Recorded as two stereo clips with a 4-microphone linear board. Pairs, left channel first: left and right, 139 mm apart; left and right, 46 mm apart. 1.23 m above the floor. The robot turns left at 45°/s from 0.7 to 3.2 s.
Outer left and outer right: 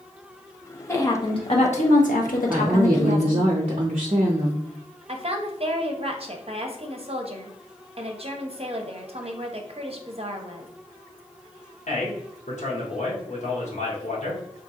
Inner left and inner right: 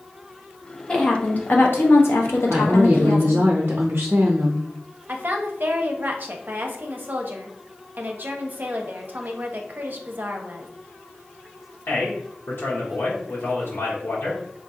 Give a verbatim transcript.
It happened about two months after the talk on the piazza. I only desire to understand them. I found the Ferry of Ratchik by asking a soldier, and a German sailor there told me where the Kurdish bazaar was. Hey, returned the boy with all his might of wonder.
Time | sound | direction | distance
0.9 | a woman speaking | 160° left | 0.9 m
2.5 | a woman speaking | 20° right | 0.5 m
5.1 | a woman speaking | 45° right (ahead or behind) | 0.7 m
11.9 | a man speaking | 60° left (ahead or behind) | 1.2 m